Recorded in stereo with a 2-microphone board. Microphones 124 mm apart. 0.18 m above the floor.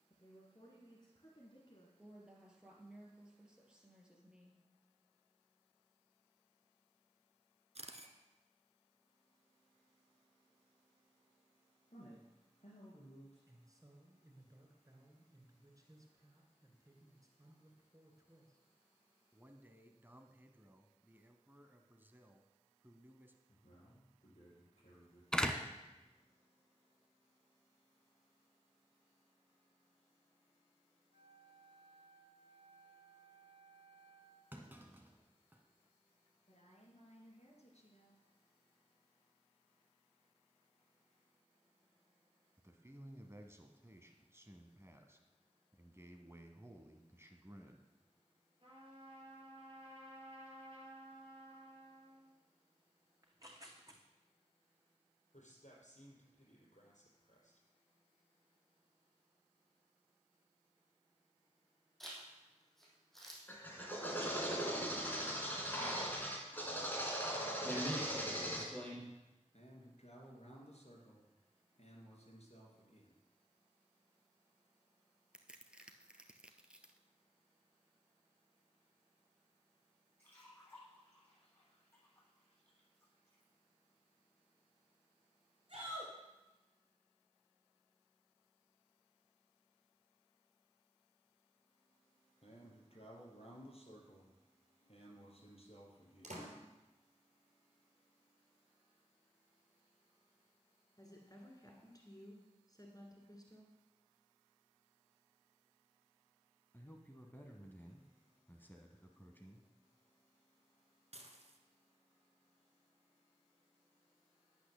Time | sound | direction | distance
0.1 | a woman speaking | 30° left (ahead or behind) | 2.5 m
2.0 | a woman speaking | 5° right (ahead or behind) | 3 m
7.8 | a camera shutter | 60° right (ahead or behind) | 1.1 m
11.9 | a man speaking | 60° left (ahead or behind) | 4 m
13.5 | a man speaking | 30° right (ahead or behind) | 2.5 m
19.3 | a man speaking | 15° right (ahead or behind) | 1.0 m
23.5 | a man speaking | 65° left (ahead or behind) | 7.5 m
25.3 | a door slam | 5° left (ahead or behind) | 0.9 m
31.1 | a flute | 50° right (ahead or behind) | 2 m
34.5 | a clunk | 15° right (ahead or behind) | 1.7 m
36.5 | a woman speaking | 60° left (ahead or behind) | 3.5 m
42.6 | a man speaking | 20° right (ahead or behind) | 1.1 m
48.6 | a trumpet | 45° right (ahead or behind) | 4 m
53.2 | tearing paper | 25° right (ahead or behind) | 2 m
55.3 | a man speaking | 75° left (ahead or behind) | 4 m
62.0 | a zipper | centre (ahead or behind) | 3 m
63.5 | a drill | 15° left (ahead or behind) | 2.5 m
67.6 | a man speaking | 10° left (ahead or behind) | 5.5 m
69.5 | a man speaking | 60° left (ahead or behind) | 3 m
75.3 | a crack | 10° right (ahead or behind) | 1.0 m
80.2 | a splash | 15° left (ahead or behind) | 7.5 m
85.7 | a shout | 45° right (ahead or behind) | 3 m
92.4 | a man speaking | 50° left (ahead or behind) | 3.5 m
96.2 | a door slam | 65° right (ahead or behind) | 3 m
101.0 | a woman speaking | 30° left (ahead or behind) | 2.5 m
106.7 | a man speaking | 15° left (ahead or behind) | 1.0 m
111.1 | dishes clattering | 60° right (ahead or behind) | 1.5 m